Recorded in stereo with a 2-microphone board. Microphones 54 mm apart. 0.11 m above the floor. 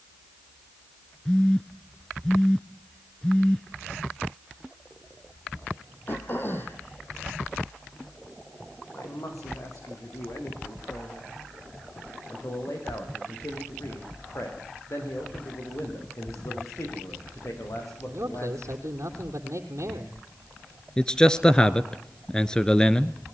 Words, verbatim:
mustn't ask you to do anything until, until a late hour as he continued to read, pray. Then he opened the little window in his little sleeping room to take a last look. Your place, I do nothing but make merry. It's just a habit, answered Olenin.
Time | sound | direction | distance
1.2 | a phone buzzing | 20° left (ahead or behind) | 0.7 m
6.1 | throat clearing | 45° left (ahead or behind) | 3 m
8.9 | a man speaking | 80° left | 7.5 m
12.3 | a man speaking | 70° left (ahead or behind) | 8 m
18.1 | a man speaking | 60° right (ahead or behind) | 3 m
21.0 | a man speaking | 15° left (ahead or behind) | 1.2 m